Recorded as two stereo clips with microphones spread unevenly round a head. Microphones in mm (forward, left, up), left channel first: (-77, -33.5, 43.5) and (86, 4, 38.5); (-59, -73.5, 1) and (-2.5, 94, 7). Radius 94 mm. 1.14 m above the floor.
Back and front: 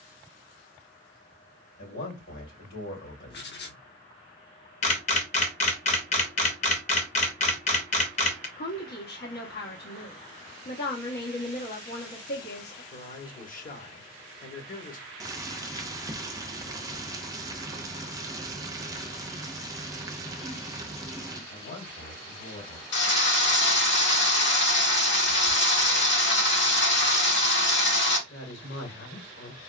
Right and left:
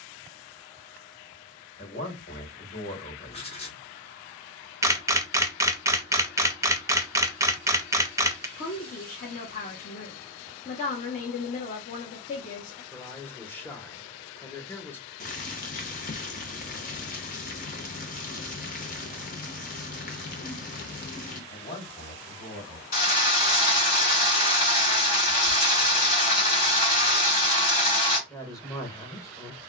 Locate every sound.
1.8 s a man speaking: 155° right, 2.5 m
3.3 s writing: 165° right, 1.2 m
4.8 s a camera shutter: 145° left, 0.6 m
8.6 s a woman speaking: 150° right, 0.9 m
12.9 s a man speaking: 175° left, 1.0 m
15.2 s boiling: 60° right, 0.7 m
21.5 s a man speaking: 155° right, 3.5 m
22.9 s a drill: 150° right, 3 m
28.3 s a woman speaking: straight behind, 1.1 m